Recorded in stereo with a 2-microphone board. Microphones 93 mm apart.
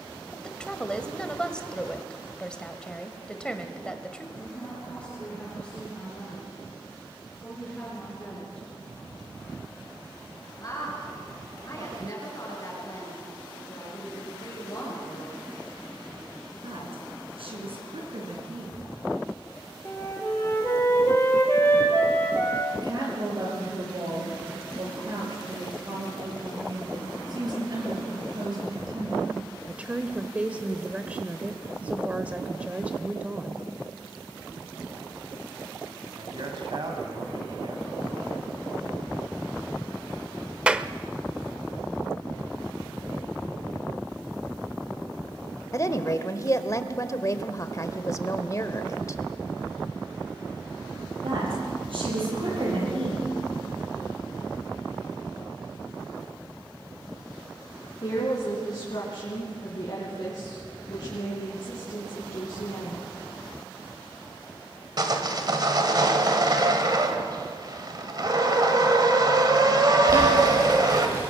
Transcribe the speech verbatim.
But the trouble is, none of us threw it, burst out Jerry, determined that the truth. Ah, I have never thought of that plan. She was quicker than me. Can't hold up near the wall, or crouch with the bottom of the Susan Ellen proposed to continue. I turned her face in the direction of it, so far as I could judge, and went on. That's powder. At any rate, when he at length went away from Hawkeye, he was no nearer it. But she was quicker than he. Here was the destruction of the edifice which made the existence of Jerusalem.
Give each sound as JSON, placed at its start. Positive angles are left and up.
{"t": 0.3, "sound": "a woman speaking", "side_deg": 10, "distance_m": 1.6}
{"t": 4.3, "sound": "a woman speaking", "side_deg": 10, "distance_m": 6.0}
{"t": 10.6, "sound": "a woman speaking", "side_deg": 40, "distance_m": 6.0}
{"t": 16.6, "sound": "a woman speaking", "side_deg": -75, "distance_m": 4.5}
{"t": 19.9, "sound": "a flute", "side_deg": 25, "distance_m": 3.0}
{"t": 22.7, "sound": "a woman speaking", "side_deg": -50, "distance_m": 7.0}
{"t": 29.7, "sound": "a woman speaking", "side_deg": -15, "distance_m": 1.0}
{"t": 36.2, "sound": "a man speaking", "side_deg": -60, "distance_m": 2.5}
{"t": 40.7, "sound": "a clap", "side_deg": -10, "distance_m": 0.6}
{"t": 45.7, "sound": "a woman speaking", "side_deg": 35, "distance_m": 1.2}
{"t": 51.2, "sound": "a woman speaking", "side_deg": -65, "distance_m": 10.0}
{"t": 58.0, "sound": "a woman speaking", "side_deg": 50, "distance_m": 4.0}
{"t": 65.0, "sound": "sawing", "side_deg": -45, "distance_m": 1.9}
{"t": 70.1, "sound": "boiling", "side_deg": -40, "distance_m": 9.0}